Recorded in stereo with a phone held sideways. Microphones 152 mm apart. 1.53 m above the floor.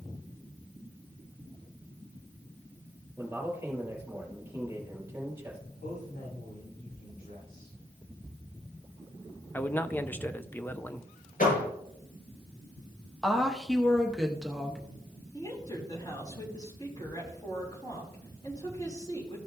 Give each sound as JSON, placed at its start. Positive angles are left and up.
{"t": 3.2, "sound": "a man speaking", "side_deg": -15, "distance_m": 3.5}
{"t": 5.8, "sound": "a man speaking", "side_deg": 90, "distance_m": 5.5}
{"t": 9.5, "sound": "a man speaking", "side_deg": 15, "distance_m": 0.5}
{"t": 11.4, "sound": "a door slam", "side_deg": 75, "distance_m": 5.5}
{"t": 13.2, "sound": "a woman speaking", "side_deg": 0, "distance_m": 1.0}
{"t": 15.3, "sound": "a woman speaking", "side_deg": 25, "distance_m": 3.0}